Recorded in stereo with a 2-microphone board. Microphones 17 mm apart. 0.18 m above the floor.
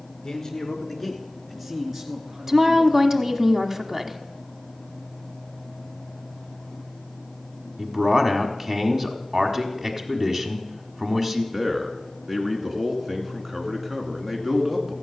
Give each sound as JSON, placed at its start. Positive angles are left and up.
{"t": 0.2, "sound": "a man speaking", "side_deg": 35, "distance_m": 2.0}
{"t": 2.5, "sound": "a woman speaking", "side_deg": -25, "distance_m": 1.0}
{"t": 7.8, "sound": "a man speaking", "side_deg": -20, "distance_m": 1.3}
{"t": 11.5, "sound": "a man speaking", "side_deg": -15, "distance_m": 1.7}